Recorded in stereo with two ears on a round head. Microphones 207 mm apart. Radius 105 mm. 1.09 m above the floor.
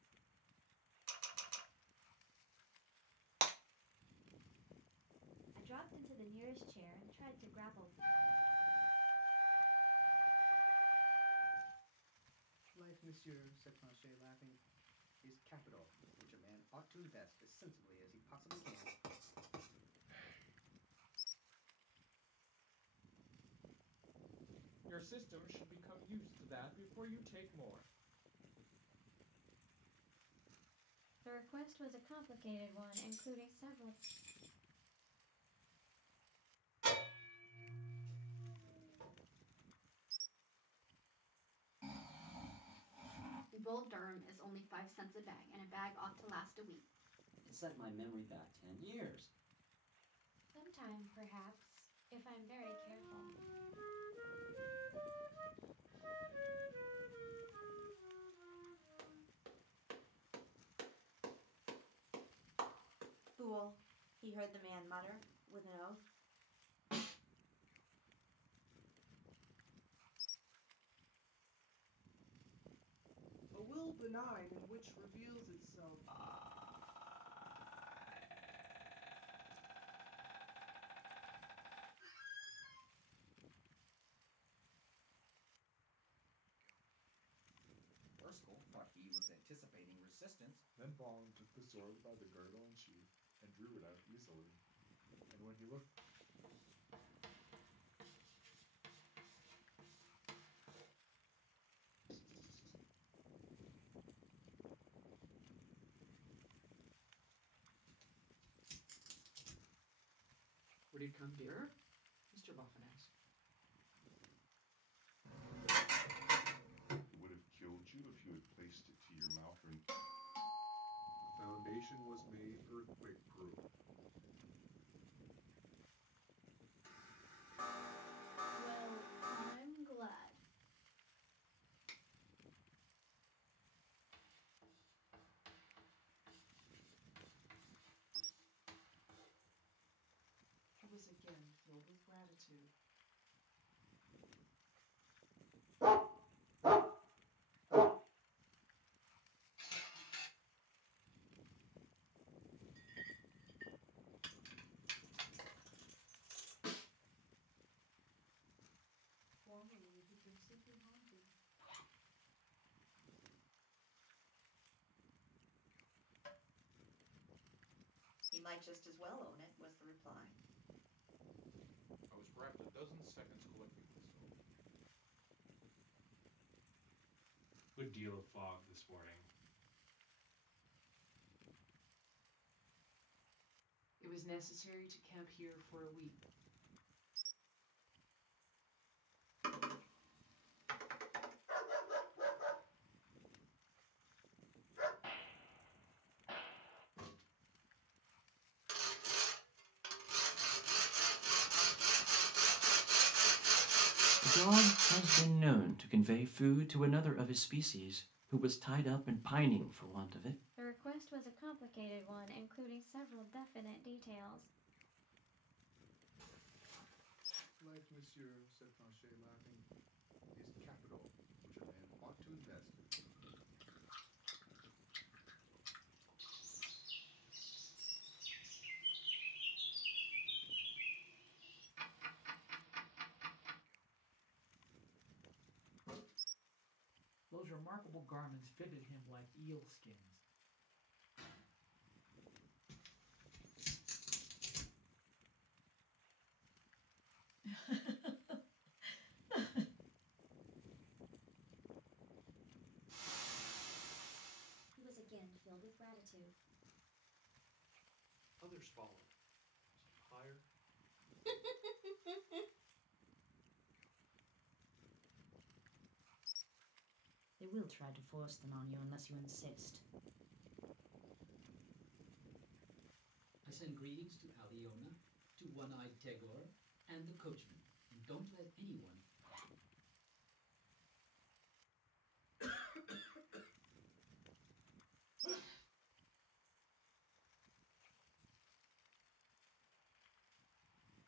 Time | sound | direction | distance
1.1 | a camera shutter | 70° right (ahead or behind) | 0.8 m
3.4 | breaking glass | 35° right (ahead or behind) | 0.7 m
5.5 | a woman speaking | 30° right (ahead or behind) | 0.7 m
8.0 | a flute | 5° left (ahead or behind) | 0.6 m
12.8 | a man speaking | 5° left (ahead or behind) | 0.8 m
18.5 | writing | 75° right (ahead or behind) | 0.7 m
20.1 | whispering | 50° right (ahead or behind) | 0.5 m
24.9 | a woman speaking | 15° right (ahead or behind) | 0.5 m
31.2 | a woman speaking | 5° right (ahead or behind) | 0.6 m
32.9 | keys jangling | 20° left (ahead or behind) | 1.4 m
36.8 | a bell | 50° right (ahead or behind) | 1.1 m
41.8 | snoring | 10° right (ahead or behind) | 0.9 m
43.5 | a woman speaking | 10° left (ahead or behind) | 1.1 m
47.5 | a man speaking | 20° right (ahead or behind) | 0.9 m
50.5 | a woman speaking | 5° right (ahead or behind) | 1.2 m
52.6 | a flute | 25° right (ahead or behind) | 1.1 m
59.0 | a clap | 65° right (ahead or behind) | 1.0 m
63.4 | a woman speaking | 20° right (ahead or behind) | 0.6 m
66.9 | a snare drum | 5° right (ahead or behind) | 1.0 m
73.5 | a woman speaking | 30° left (ahead or behind) | 0.7 m
76.1 | a rattle | 30° left (ahead or behind) | 1.1 m
82.0 | a squeak | 20° right (ahead or behind) | 1.0 m
88.2 | a man speaking | 30° right (ahead or behind) | 0.5 m
90.8 | a man speaking | 15° right (ahead or behind) | 0.5 m
96.0 | writing | 30° right (ahead or behind) | 0.5 m
102.1 | writing | 35° left (ahead or behind) | 1.1 m
107.9 | tearing paper | 55° right (ahead or behind) | 0.8 m
110.9 | a man speaking | 20° right (ahead or behind) | 1.0 m
115.2 | dishes clattering | 70° right (ahead or behind) | 0.8 m
117.1 | a man speaking | 30° left (ahead or behind) | 0.7 m
119.9 | a doorbell | 10° right (ahead or behind) | 0.6 m
121.2 | a man speaking | 5° right (ahead or behind) | 0.8 m
126.8 | a chime | 10° left (ahead or behind) | 0.9 m
128.6 | a woman speaking | 30° left (ahead or behind) | 1.2 m
131.9 | a finger snap | 25° left (ahead or behind) | 0.9 m
134.1 | writing | 35° right (ahead or behind) | 1.2 m
140.8 | a woman speaking | 15° left (ahead or behind) | 1.4 m
145.8 | a dog barking | 15° right (ahead or behind) | 0.7 m
149.6 | a camera shutter | 20° left (ahead or behind) | 0.6 m
152.8 | a clink | 40° right (ahead or behind) | 1.1 m
154.2 | keys jangling | 25° right (ahead or behind) | 1.1 m
156.6 | a snare drum | 45° left (ahead or behind) | 1.2 m
159.4 | a woman speaking | 20° left (ahead or behind) | 1.5 m
161.6 | a zipper | 25° left (ahead or behind) | 0.7 m
166.2 | tapping | 35° left (ahead or behind) | 0.9 m
168.3 | a woman speaking | 10° left (ahead or behind) | 1.3 m
172.1 | a man speaking | 45° right (ahead or behind) | 1.0 m
177.8 | a man speaking | 30° left (ahead or behind) | 1.2 m
184.0 | a woman speaking | 15° left (ahead or behind) | 1.4 m
189.4 | typing on a keyboard | 35° right (ahead or behind) | 0.7 m
191.5 | a dog barking | 45° left (ahead or behind) | 1.3 m
195.0 | a gunshot | 15° left (ahead or behind) | 1.4 m
197.0 | a crack | centre (ahead or behind) | 0.9 m
198.7 | sawing | 60° right (ahead or behind) | 0.6 m
204.2 | a man speaking | 5° right (ahead or behind) | 0.6 m
210.6 | a woman speaking | 5° left (ahead or behind) | 0.7 m
216.2 | footsteps | 30° right (ahead or behind) | 1.1 m
217.6 | a man speaking | 5° right (ahead or behind) | 0.8 m
222.9 | chewing | 60° left (ahead or behind) | 0.9 m
226.2 | a bird | 10° left (ahead or behind) | 1.4 m
231.8 | ticking | 30° right (ahead or behind) | 0.5 m
235.9 | a crack | 15° left (ahead or behind) | 0.8 m
237.3 | a man speaking | 55° left (ahead or behind) | 0.7 m
241.2 | a gunshot | 60° left (ahead or behind) | 1.2 m
242.7 | tearing paper | 30° left (ahead or behind) | 0.8 m
247.4 | a giggle | 15° left (ahead or behind) | 1.5 m
252.9 | frying | 70° right (ahead or behind) | 0.7 m
254.8 | a woman speaking | 20° right (ahead or behind) | 0.7 m
258.4 | a man speaking | centre (ahead or behind) | 1.1 m
261.2 | laughter | 30° right (ahead or behind) | 0.8 m
267.4 | a woman speaking | 30° right (ahead or behind) | 0.5 m
273.4 | a man speaking | 50° right (ahead or behind) | 1.4 m
279.2 | a zipper | 10° right (ahead or behind) | 0.8 m
282.4 | a cough | 60° left (ahead or behind) | 1.0 m
285.2 | a sneeze | 15° right (ahead or behind) | 0.6 m